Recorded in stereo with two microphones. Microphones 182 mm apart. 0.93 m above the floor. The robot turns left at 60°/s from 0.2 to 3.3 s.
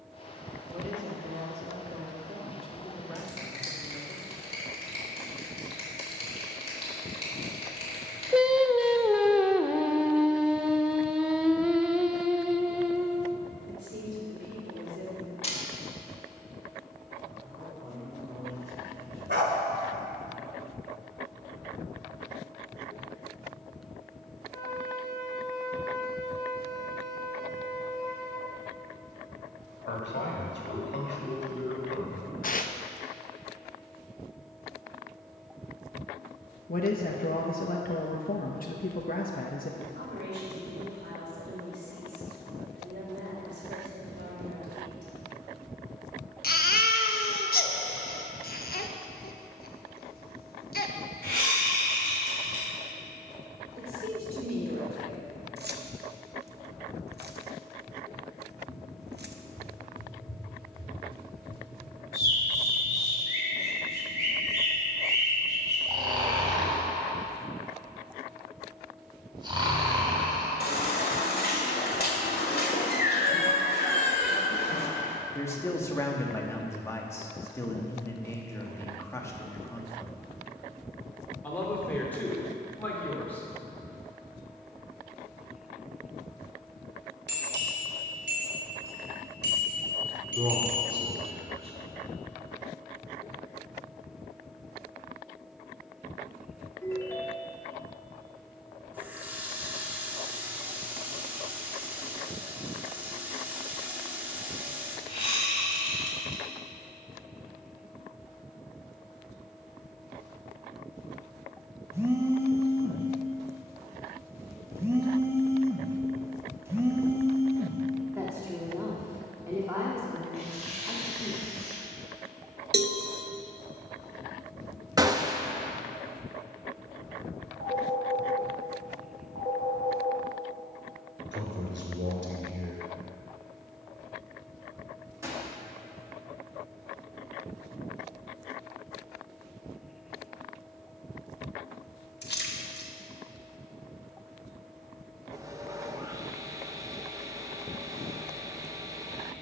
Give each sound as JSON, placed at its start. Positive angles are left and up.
{"t": 0.7, "sound": "a man speaking", "azimuth_deg": -25, "distance_m": 2.0}
{"t": 3.1, "sound": "a finger snap", "side_deg": 40, "distance_m": 2.5}
{"t": 8.3, "sound": "singing", "side_deg": -5, "distance_m": 0.5}
{"t": 13.7, "sound": "a woman speaking", "side_deg": -75, "distance_m": 3.5}
{"t": 15.4, "sound": "a camera shutter", "side_deg": 35, "distance_m": 1.2}
{"t": 17.4, "sound": "a man speaking", "side_deg": -15, "distance_m": 2.5}
{"t": 19.3, "sound": "a dog barking", "side_deg": -75, "distance_m": 1.7}
{"t": 24.5, "sound": "a flute", "side_deg": 20, "distance_m": 3.0}
{"t": 29.9, "sound": "a man speaking", "side_deg": 75, "distance_m": 1.9}
{"t": 32.4, "sound": "tearing paper", "side_deg": 50, "distance_m": 0.5}
{"t": 36.7, "sound": "a man speaking", "side_deg": 50, "distance_m": 0.8}
{"t": 40.0, "sound": "a woman speaking", "side_deg": -75, "distance_m": 3.5}
{"t": 46.4, "sound": "a baby crying", "side_deg": 60, "distance_m": 0.8}
{"t": 51.2, "sound": "a whoosh", "side_deg": -55, "distance_m": 4.5}
{"t": 53.8, "sound": "a woman speaking", "side_deg": -60, "distance_m": 2.5}
{"t": 55.6, "sound": "keys jangling", "side_deg": -65, "distance_m": 0.7}
{"t": 58.7, "sound": "a cupboard door", "side_deg": -25, "distance_m": 1.7}
{"t": 62.1, "sound": "a bird", "side_deg": -20, "distance_m": 4.0}
{"t": 65.9, "sound": "snoring", "side_deg": -25, "distance_m": 2.0}
{"t": 70.6, "sound": "a baby crying", "side_deg": 60, "distance_m": 1.6}
{"t": 75.3, "sound": "a man speaking", "side_deg": 15, "distance_m": 1.3}
{"t": 81.4, "sound": "a man speaking", "side_deg": 10, "distance_m": 2.5}
{"t": 87.3, "sound": "a bell", "side_deg": -70, "distance_m": 3.5}
{"t": 90.3, "sound": "a man speaking", "side_deg": -35, "distance_m": 2.0}
{"t": 96.8, "sound": "a ringtone", "side_deg": 15, "distance_m": 1.3}
{"t": 98.9, "sound": "a running tap", "side_deg": -10, "distance_m": 1.3}
{"t": 105.1, "sound": "a whoosh", "side_deg": 35, "distance_m": 3.5}
{"t": 111.9, "sound": "a phone buzzing", "side_deg": -15, "distance_m": 0.8}
{"t": 118.2, "sound": "a woman speaking", "side_deg": -15, "distance_m": 1.6}
{"t": 120.3, "sound": "tearing paper", "side_deg": -40, "distance_m": 3.5}
{"t": 122.7, "sound": "a cowbell", "side_deg": -70, "distance_m": 0.7}
{"t": 125.0, "sound": "a gunshot", "side_deg": -20, "distance_m": 0.6}
{"t": 127.6, "sound": "a phone ringing", "side_deg": -45, "distance_m": 2.5}
{"t": 131.3, "sound": "a man speaking", "side_deg": -85, "distance_m": 2.0}
{"t": 135.2, "sound": "a gunshot", "side_deg": -15, "distance_m": 2.0}
{"t": 142.2, "sound": "a splash", "side_deg": 70, "distance_m": 1.2}
{"t": 145.3, "sound": "sawing", "side_deg": -20, "distance_m": 0.6}